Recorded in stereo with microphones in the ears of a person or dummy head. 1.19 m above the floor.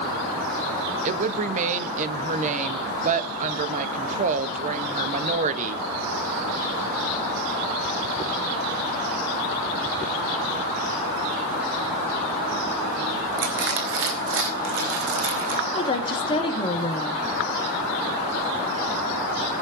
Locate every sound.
1.1 s a woman speaking: 45° right (ahead or behind), 1.1 m
13.4 s crushing: 70° right (ahead or behind), 4 m
15.7 s a woman speaking: 25° left (ahead or behind), 2 m